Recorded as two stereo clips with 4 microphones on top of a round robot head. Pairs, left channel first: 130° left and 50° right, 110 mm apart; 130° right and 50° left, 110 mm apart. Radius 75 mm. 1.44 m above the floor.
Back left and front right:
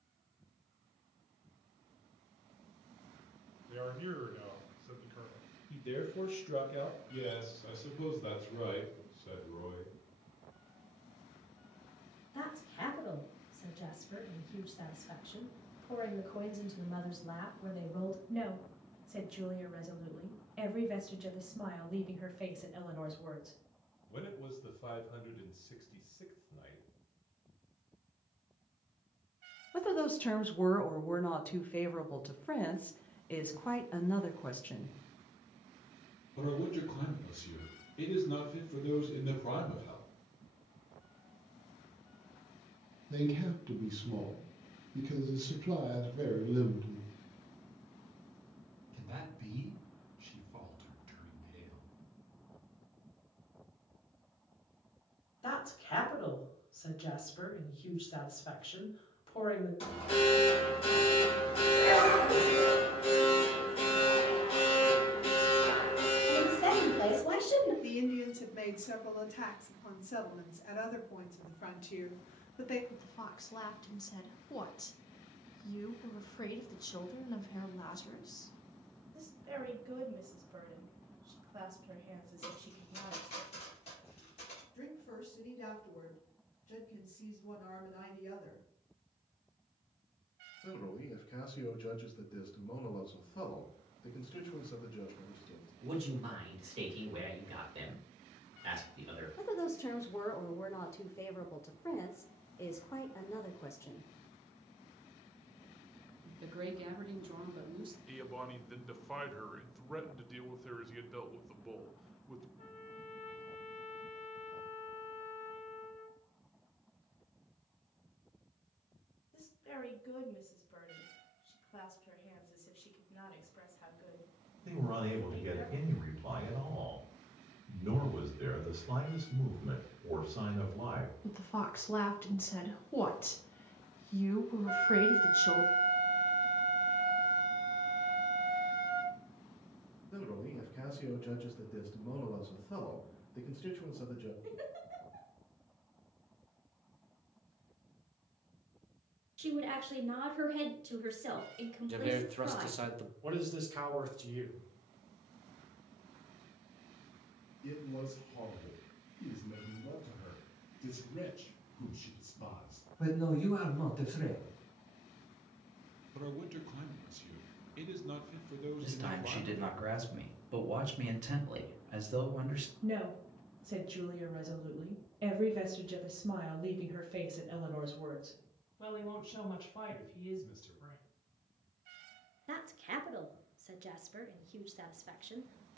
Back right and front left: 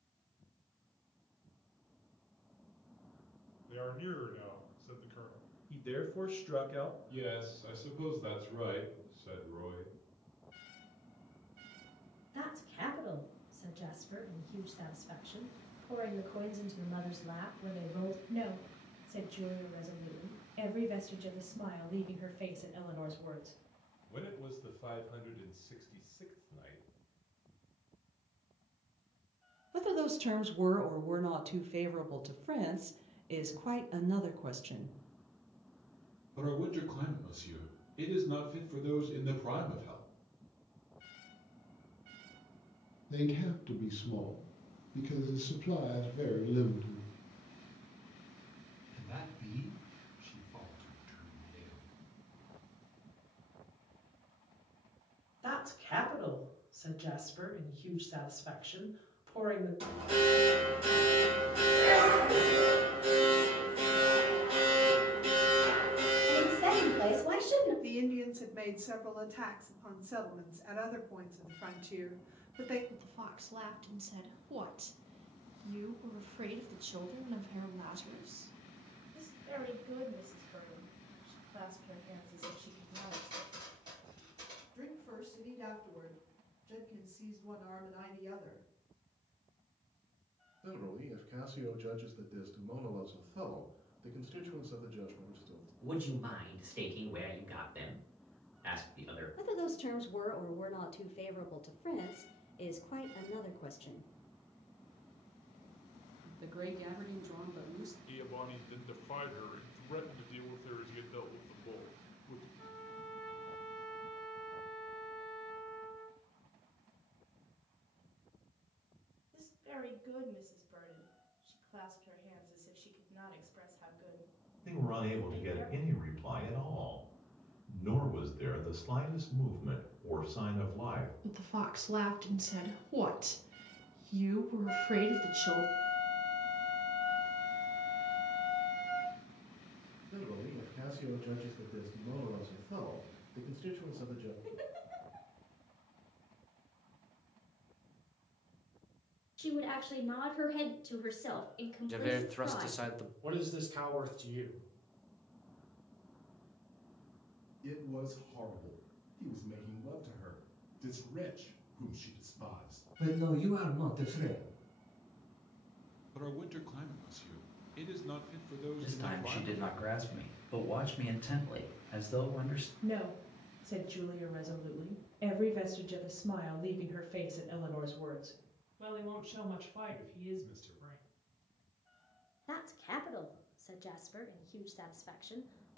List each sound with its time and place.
3.7 s a man speaking: 95° right, 1.0 m
5.7 s a man speaking: 155° left, 1.1 m
7.1 s a man speaking: 100° left, 2.5 m
12.3 s a woman speaking: 80° left, 2 m
18.3 s a woman speaking: 30° left, 1.3 m
24.1 s a man speaking: 165° left, 0.8 m
29.7 s a woman speaking: 55° left, 0.7 m
36.4 s a man speaking: 100° left, 2.5 m
43.1 s a man speaking: 110° right, 0.9 m
48.9 s a man speaking: 25° right, 2.0 m
55.4 s a woman speaking: 90° left, 2.5 m
59.8 s an alarm: 90° left, 1.2 m
66.3 s a woman speaking: 90° left, 2.5 m
67.8 s a woman speaking: 125° left, 0.8 m
72.9 s a woman speaking: 75° left, 0.7 m
79.1 s a woman speaking: 5° left, 1.4 m
82.4 s a dropped coin: 100° left, 2.5 m
84.7 s a woman speaking: 120° left, 2 m
90.6 s a man speaking: 85° left, 1.4 m
95.8 s a man speaking: 25° right, 1.8 m
99.4 s a woman speaking: 165° right, 0.6 m
106.2 s a woman speaking: 5° right, 0.6 m
108.1 s a man speaking: 140° right, 0.6 m
112.6 s a trumpet: 145° left, 1.0 m
119.3 s a woman speaking: 95° left, 1.4 m
124.7 s a man speaking: 30° right, 1.8 m
131.2 s a woman speaking: 55° left, 0.8 m
134.7 s a flute: 40° right, 2 m
140.1 s a man speaking: 55° left, 1.0 m
144.4 s a giggle: 35° right, 2.5 m
149.4 s a woman speaking: 70° right, 1.3 m
151.9 s a man speaking: 40° right, 0.7 m
153.2 s a man speaking: straight ahead, 1.2 m
157.6 s a man speaking: 125° left, 2.5 m
163.0 s a man speaking: 50° left, 1.6 m
166.2 s a man speaking: 40° right, 0.6 m
168.8 s a man speaking: 55° right, 1.0 m
172.8 s a woman speaking: 5° right, 1.0 m
178.8 s a woman speaking: 75° left, 2 m
182.5 s a woman speaking: 65° right, 0.5 m